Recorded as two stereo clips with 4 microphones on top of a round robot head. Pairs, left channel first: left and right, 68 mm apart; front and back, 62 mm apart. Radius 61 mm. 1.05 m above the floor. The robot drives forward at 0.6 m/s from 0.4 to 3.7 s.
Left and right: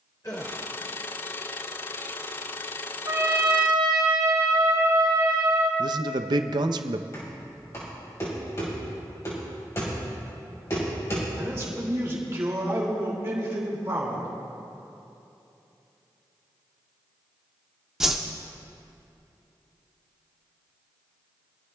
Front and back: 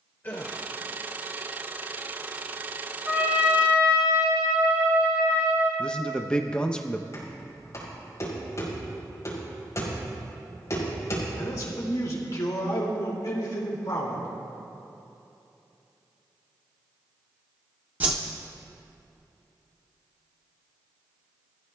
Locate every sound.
0.2 s a gasp: 40° left, 0.8 m; by 0.6 s 50° left, 0.8 m
3.0 s a trumpet: 110° right, 3 m; by 5.7 s 115° right, 3.5 m
5.8 s a man speaking: 80° right, 0.7 m
7.1 s knocking: 35° left, 4.5 m
11.4 s a man speaking: 35° right, 2.5 m
18.0 s a whoosh: 160° right, 0.6 m